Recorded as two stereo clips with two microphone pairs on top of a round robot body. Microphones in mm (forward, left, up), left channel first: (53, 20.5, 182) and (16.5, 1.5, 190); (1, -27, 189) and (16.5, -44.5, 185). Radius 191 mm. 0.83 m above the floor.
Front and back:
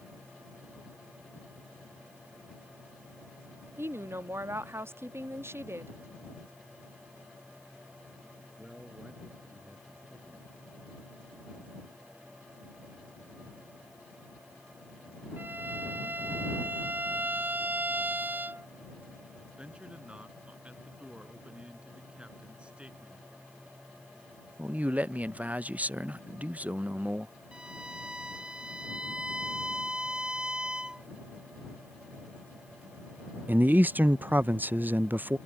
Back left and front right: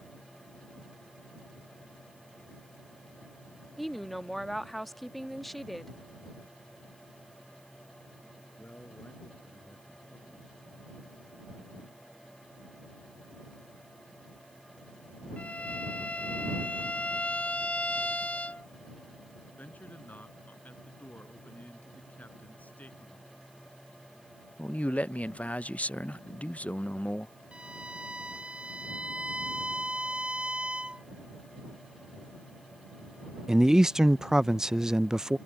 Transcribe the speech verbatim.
He knew no more about housekeeping than she did. Well, what is ventured a knock at the door opening into the captain's stateroom. Won't you let me advise you, sir, not to do so no more? In the eastern provinces and before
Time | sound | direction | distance
3.8 | a woman speaking | 140° right | ?
8.6 | a man speaking | 140° left | ?
15.4 | a violin | 165° left | ?
19.6 | a man speaking | 140° left | ?
24.6 | a man speaking | 150° left | ?
27.5 | a violin | 80° right | ?
33.5 | a man speaking | 110° right | ?